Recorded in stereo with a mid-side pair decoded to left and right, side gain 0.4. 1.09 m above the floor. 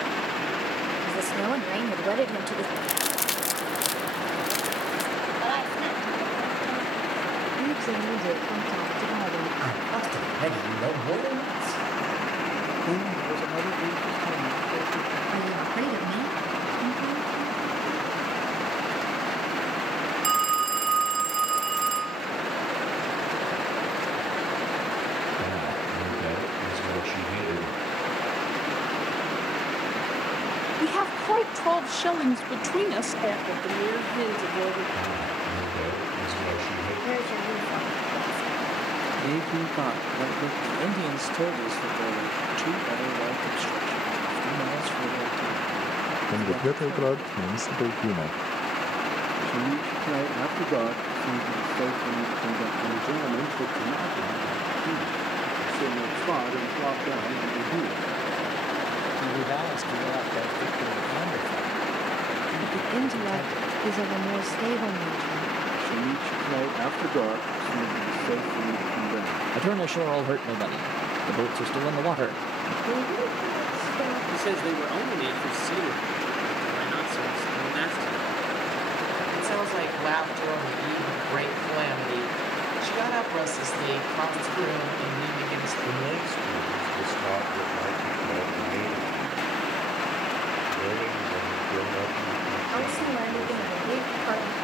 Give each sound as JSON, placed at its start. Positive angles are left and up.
{"t": 1.0, "sound": "a woman speaking", "azimuth_deg": -50, "distance_m": 2.0}
{"t": 2.8, "sound": "a crack", "azimuth_deg": 25, "distance_m": 1.0}
{"t": 5.4, "sound": "a woman speaking", "azimuth_deg": -70, "distance_m": 5.5}
{"t": 7.6, "sound": "a woman speaking", "azimuth_deg": -65, "distance_m": 1.5}
{"t": 9.6, "sound": "a man speaking", "azimuth_deg": -65, "distance_m": 3.5}
{"t": 12.9, "sound": "a man speaking", "azimuth_deg": 30, "distance_m": 1.0}
{"t": 15.3, "sound": "a woman speaking", "azimuth_deg": -70, "distance_m": 9.0}
{"t": 20.2, "sound": "a phone ringing", "azimuth_deg": -55, "distance_m": 2.5}
{"t": 25.4, "sound": "a man speaking", "azimuth_deg": -70, "distance_m": 8.0}
{"t": 30.8, "sound": "a woman speaking", "azimuth_deg": 0, "distance_m": 0.9}
{"t": 33.5, "sound": "a woman speaking", "azimuth_deg": -65, "distance_m": 2.5}
{"t": 35.0, "sound": "a man speaking", "azimuth_deg": -70, "distance_m": 9.0}
{"t": 37.0, "sound": "a woman speaking", "azimuth_deg": 70, "distance_m": 1.7}
{"t": 39.2, "sound": "a man speaking", "azimuth_deg": -60, "distance_m": 1.6}
{"t": 40.6, "sound": "a man speaking", "azimuth_deg": -65, "distance_m": 1.7}
{"t": 46.3, "sound": "a man speaking", "azimuth_deg": 30, "distance_m": 0.5}
{"t": 49.4, "sound": "a man speaking", "azimuth_deg": -45, "distance_m": 1.1}
{"t": 52.8, "sound": "a man speaking", "azimuth_deg": -50, "distance_m": 1.6}
{"t": 59.2, "sound": "a man speaking", "azimuth_deg": 55, "distance_m": 1.3}
{"t": 62.6, "sound": "a woman speaking", "azimuth_deg": -35, "distance_m": 0.8}
{"t": 65.8, "sound": "a man speaking", "azimuth_deg": -70, "distance_m": 1.5}
{"t": 69.5, "sound": "a man speaking", "azimuth_deg": -65, "distance_m": 0.7}
{"t": 72.8, "sound": "a woman speaking", "azimuth_deg": -60, "distance_m": 4.5}
{"t": 74.3, "sound": "a man speaking", "azimuth_deg": -50, "distance_m": 3.0}
{"t": 79.3, "sound": "a woman speaking", "azimuth_deg": -65, "distance_m": 4.5}
{"t": 85.8, "sound": "a man speaking", "azimuth_deg": -60, "distance_m": 4.5}
{"t": 92.7, "sound": "a woman speaking", "azimuth_deg": -65, "distance_m": 3.5}